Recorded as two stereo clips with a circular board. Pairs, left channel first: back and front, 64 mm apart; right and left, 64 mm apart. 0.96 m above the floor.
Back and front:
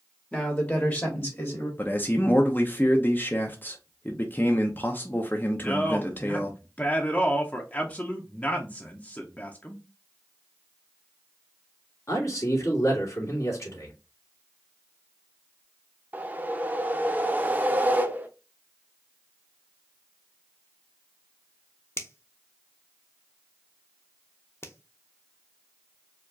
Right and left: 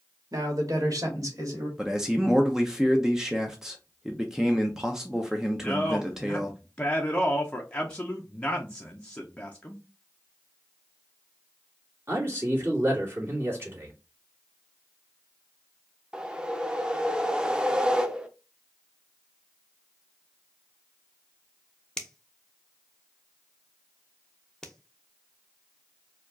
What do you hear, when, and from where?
0.3 s a man speaking: 110° left, 1.4 m; by 1.7 s 125° left, 2.5 m
1.8 s a man speaking: 165° left, 0.6 m
5.6 s a man speaking: 140° right, 0.6 m
12.1 s a man speaking: 140° left, 2 m
16.1 s a whoosh: 30° left, 0.5 m
22.0 s a finger snap: 165° right, 0.7 m